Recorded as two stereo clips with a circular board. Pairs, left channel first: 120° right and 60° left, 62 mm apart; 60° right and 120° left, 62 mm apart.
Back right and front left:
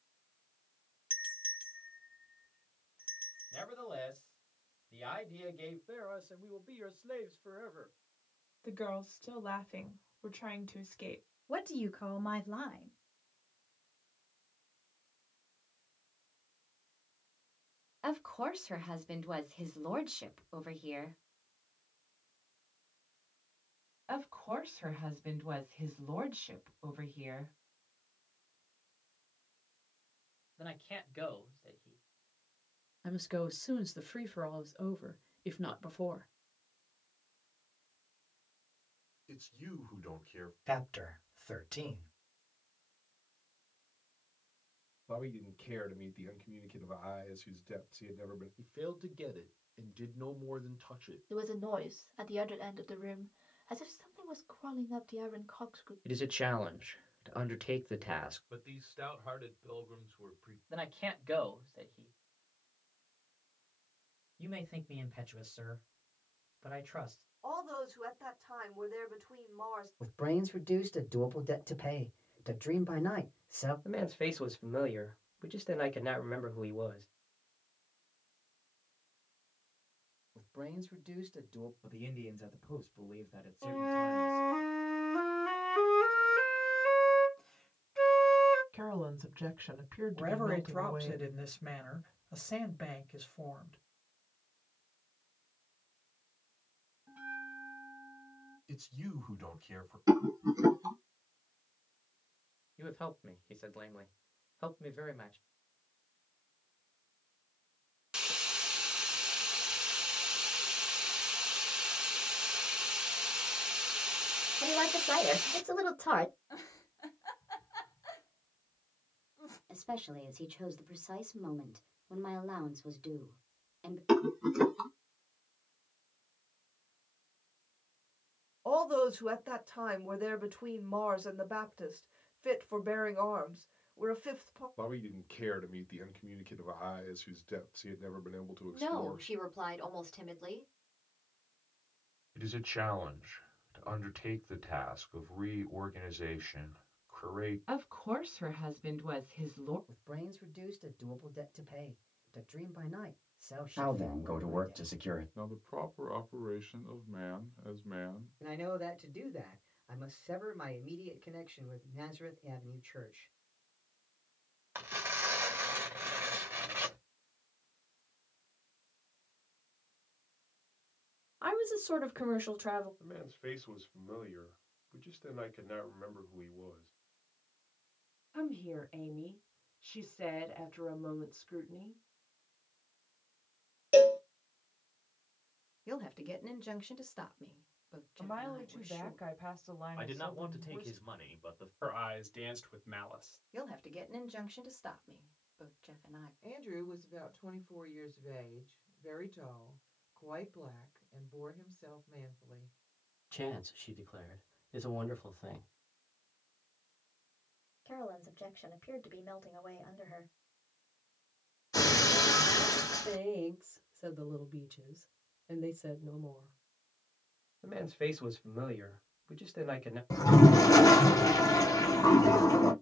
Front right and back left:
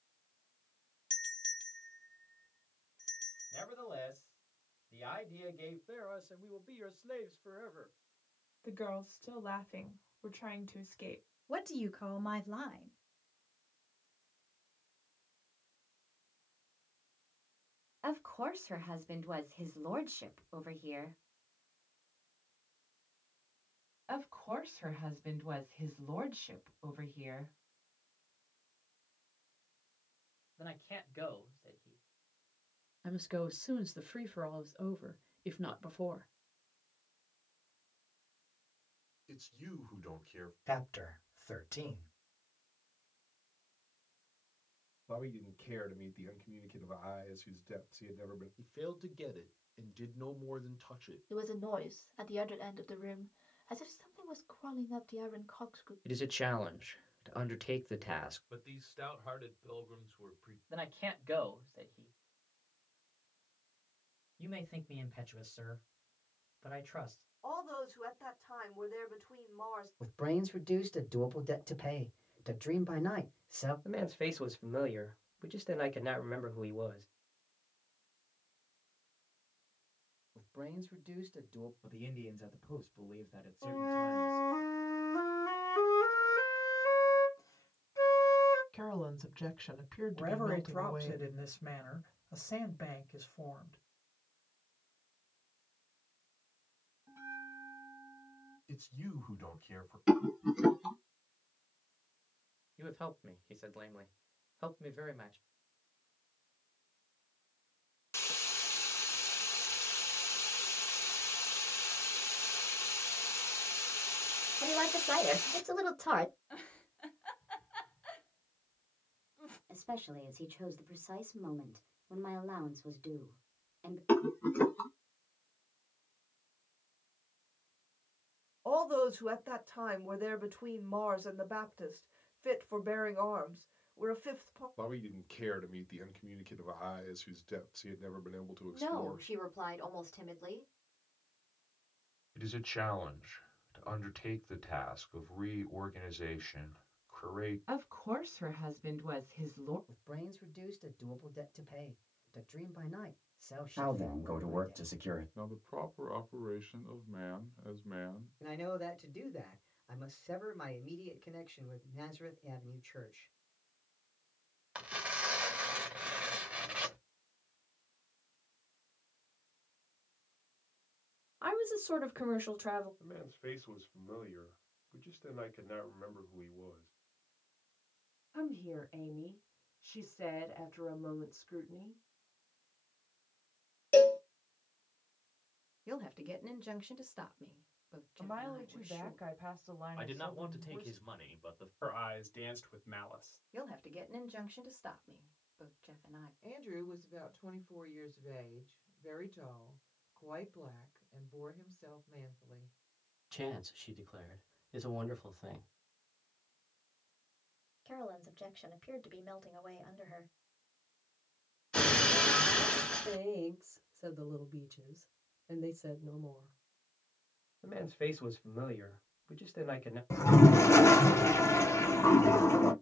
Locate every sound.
1.1 s a doorbell: 10° left, 2.5 m
3.5 s a man speaking: 50° right, 2 m
5.9 s a man speaking: 65° left, 0.9 m
8.6 s a woman speaking: 80° right, 1.3 m
11.5 s a woman speaking: 130° right, 0.8 m
18.0 s a woman speaking: 130° left, 1.1 m
24.1 s a woman speaking: 90° left, 1.7 m
30.6 s a man speaking: 55° right, 1.3 m
33.0 s a woman speaking: 150° left, 0.8 m
39.3 s a man speaking: 155° right, 1.5 m
40.7 s a man speaking: 50° right, 1.8 m
45.1 s a man speaking: 70° right, 1.8 m
48.6 s a man speaking: 45° left, 0.9 m
51.3 s a woman speaking: straight ahead, 1.3 m
56.0 s a man speaking: 40° left, 0.8 m
58.5 s a man speaking: 45° left, 1.4 m
60.7 s a man speaking: 120° left, 1.1 m
64.4 s a man speaking: 20° left, 1.4 m
67.4 s a woman speaking: straight ahead, 1.7 m
70.0 s a man speaking: 120° right, 1.2 m
73.8 s a man speaking: 160° right, 0.9 m
80.3 s a man speaking: 105° left, 1.0 m
81.8 s a man speaking: 110° right, 1.5 m
83.6 s a flute: 35° right, 0.6 m
88.7 s a woman speaking: 10° left, 2 m
90.2 s a man speaking: 45° right, 1.9 m
97.1 s a bell: 110° left, 1.9 m
98.7 s a man speaking: 20° right, 2 m
100.1 s a rattle: 35° left, 1.1 m
102.8 s a man speaking: 170° right, 0.9 m
108.1 s frying: 15° right, 1.0 m
114.6 s a woman speaking: 140° right, 1.0 m
116.5 s a giggle: 130° right, 0.6 m
119.7 s a woman speaking: 110° left, 1.3 m
124.1 s a rattle: 15° right, 0.9 m
128.7 s a woman speaking: 100° left, 1.0 m
134.8 s a man speaking: 135° right, 0.9 m
138.7 s a woman speaking: 40° right, 1.7 m
142.3 s a man speaking: straight ahead, 2.0 m
147.7 s a woman speaking: 115° left, 1.9 m
149.9 s a man speaking: 5° left, 0.9 m
153.8 s a man speaking: 115° left, 1.0 m
155.3 s a man speaking: 100° left, 0.8 m
158.4 s a man speaking: 25° left, 1.5 m
164.8 s tearing paper: 65° left, 0.9 m
171.4 s a woman speaking: 90° left, 1.1 m
173.0 s a man speaking: 50° right, 1.5 m
178.3 s a woman speaking: 55° right, 1.9 m
183.9 s a cowbell: straight ahead, 1.2 m
185.9 s a woman speaking: 175° left, 0.9 m
188.2 s a woman speaking: 170° left, 1.5 m
190.0 s a man speaking: 125° right, 1.3 m
191.8 s a man speaking: 15° right, 1.7 m
193.5 s a woman speaking: 125° left, 1.5 m
196.4 s a woman speaking: 95° right, 1.3 m
203.3 s a man speaking: 160° right, 1.7 m
207.8 s a woman speaking: 140° right, 1.1 m
211.7 s breaking glass: 135° right, 0.9 m
213.0 s a woman speaking: 120° left, 1.4 m
217.6 s a man speaking: 10° right, 1.2 m
220.1 s a toilet flushing: 100° right, 0.7 m